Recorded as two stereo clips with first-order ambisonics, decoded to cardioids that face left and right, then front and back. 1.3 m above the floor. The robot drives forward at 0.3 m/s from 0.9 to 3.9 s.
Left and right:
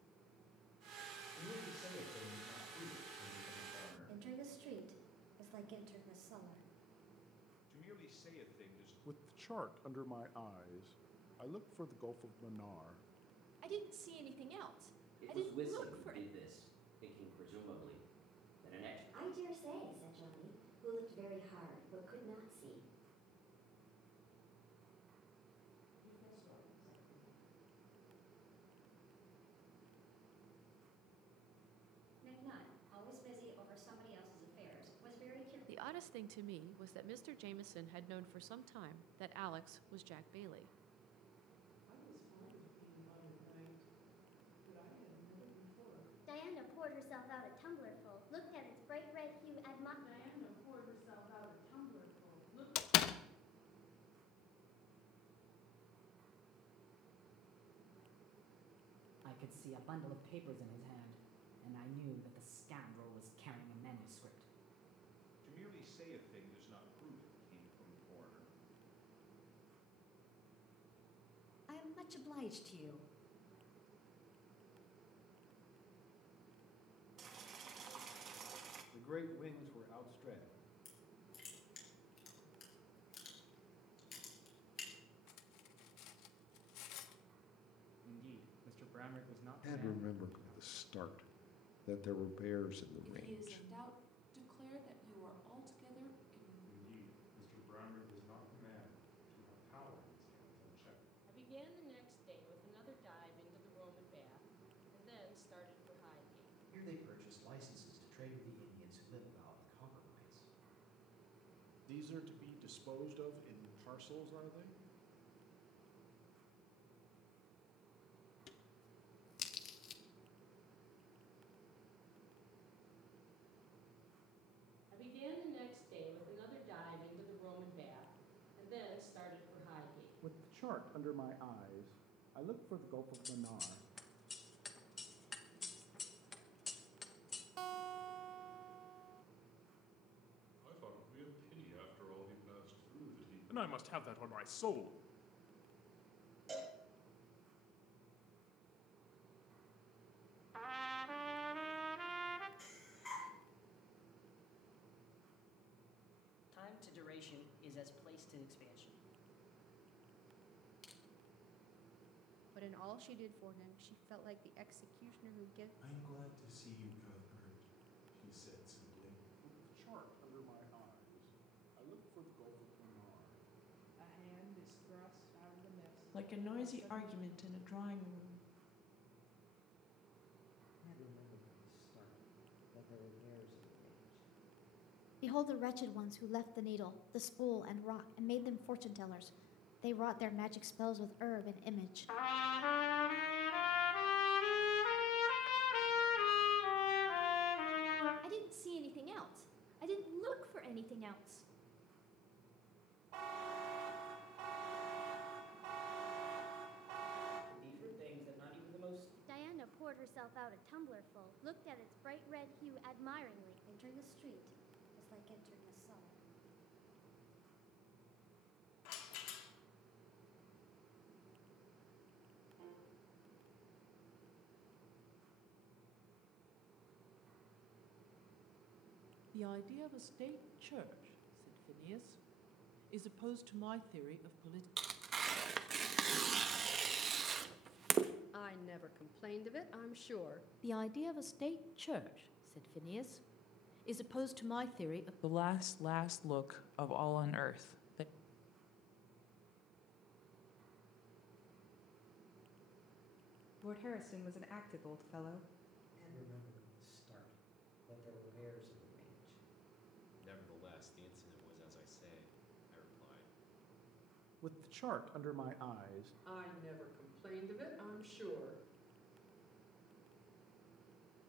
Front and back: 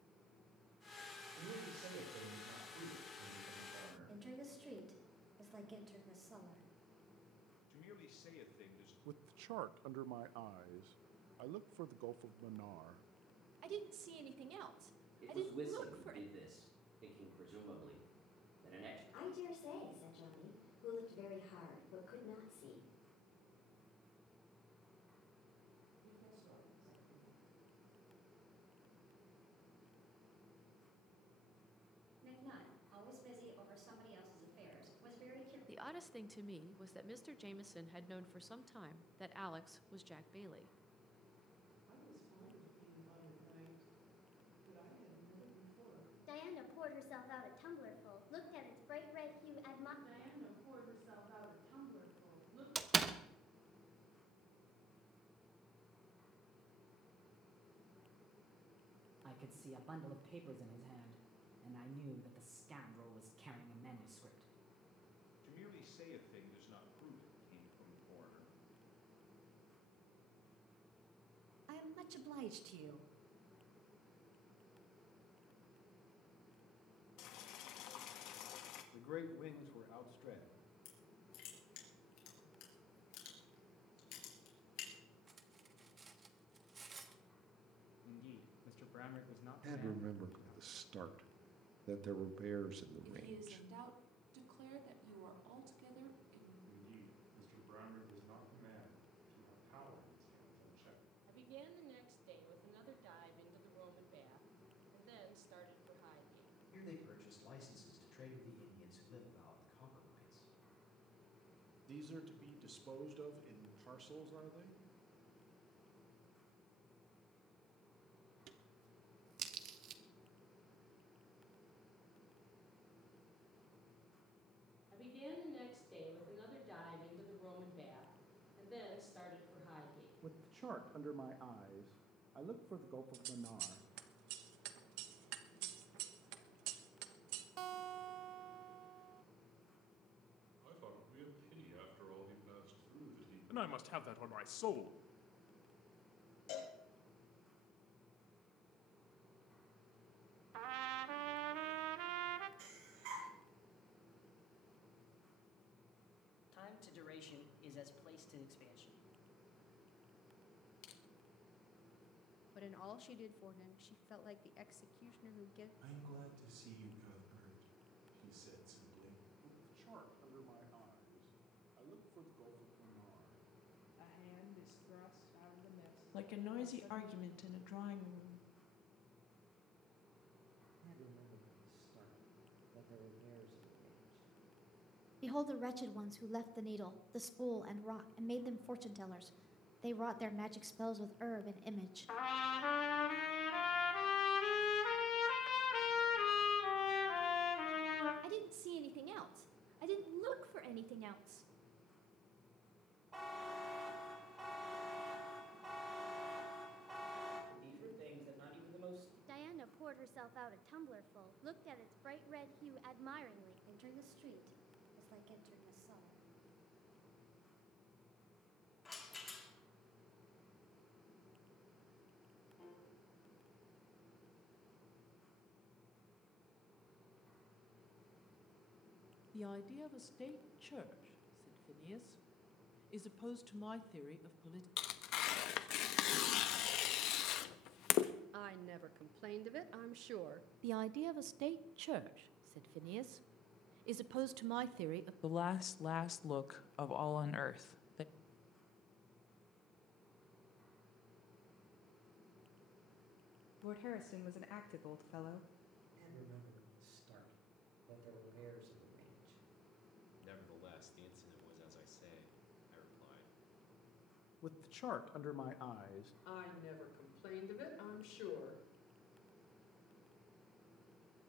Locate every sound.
1.3 s a man speaking: 165° left, 5.5 m
4.1 s a woman speaking: 105° right, 4 m
7.7 s a man speaking: 30° left, 2.5 m
9.1 s a man speaking: straight behind, 0.6 m
13.6 s a woman speaking: 135° right, 1.7 m
15.2 s a man speaking: 120° right, 3 m
19.1 s a woman speaking: 35° right, 4.5 m
26.0 s a woman speaking: 145° left, 7.5 m
32.2 s a woman speaking: 135° right, 6.5 m
35.7 s a woman speaking: 90° right, 0.7 m
41.9 s a woman speaking: 125° right, 4.5 m
46.3 s a woman speaking: 40° left, 3.5 m
50.0 s a woman speaking: 135° left, 7 m
52.8 s a door slam: 115° left, 0.8 m
59.2 s a man speaking: 110° right, 1.5 m
65.4 s a man speaking: 25° right, 1.8 m
71.7 s a woman speaking: 170° left, 1.9 m
77.2 s boiling: 30° right, 1.9 m
78.9 s a man speaking: 30° left, 2.5 m
80.8 s crushing: 25° left, 5 m
85.3 s cutlery clinking: 110° left, 1.1 m
88.0 s a man speaking: 30° right, 1.5 m
89.6 s a man speaking: 125° left, 1.4 m
93.0 s a woman speaking: 175° right, 3 m
96.7 s a man speaking: 155° left, 9 m
101.3 s a woman speaking: 170° right, 2.5 m
106.7 s a man speaking: 55° right, 7 m
111.9 s a man speaking: 115° right, 2.5 m
118.5 s a crack: 140° left, 1.2 m
124.9 s a woman speaking: 85° right, 3 m
130.2 s a man speaking: 110° right, 1.1 m
133.1 s scissors: 165° left, 1.1 m
137.6 s a guitar: 140° right, 0.6 m
140.6 s a man speaking: 145° right, 5.5 m
143.5 s a man speaking: 40° left, 1.2 m
146.5 s a cowbell: 20° right, 6 m
150.5 s a trumpet: 165° right, 0.8 m
152.6 s breathing: 170° left, 8.5 m
156.5 s a man speaking: 45° left, 2.5 m
160.8 s crushing: 15° left, 1.5 m
162.6 s a woman speaking: 60° right, 1.0 m
165.8 s a man speaking: 155° left, 6.5 m
169.4 s a man speaking: 120° right, 3.5 m
174.0 s a woman speaking: 30° right, 1.4 m
176.1 s a woman speaking: 25° left, 1.7 m
180.8 s a man speaking: 135° left, 1.9 m
185.2 s a woman speaking: 95° left, 1.1 m
192.1 s a trumpet: 60° left, 2.5 m
198.2 s a woman speaking: 160° right, 1.0 m
203.1 s a buzzer: 100° right, 6 m
207.5 s a man speaking: 140° right, 6.5 m
209.3 s a woman speaking: 125° right, 0.8 m
213.7 s a woman speaking: 155° right, 2.5 m
218.8 s a rattle: 75° left, 2.5 m
222.6 s a piano: 70° right, 4.5 m
229.3 s a woman speaking: 80° right, 1.2 m
234.8 s tearing paper: 30° right, 0.8 m
238.3 s a woman speaking: 160° left, 0.8 m
240.6 s a woman speaking: 170° left, 0.8 m
245.2 s a woman speaking: 60° left, 0.6 m
253.6 s a woman speaking: 20° left, 1.0 m
256.0 s a man speaking: 175° left, 6 m
260.2 s a man speaking: 25° left, 3 m
264.4 s a man speaking: 50° right, 1.3 m
266.2 s a woman speaking: 10° right, 5 m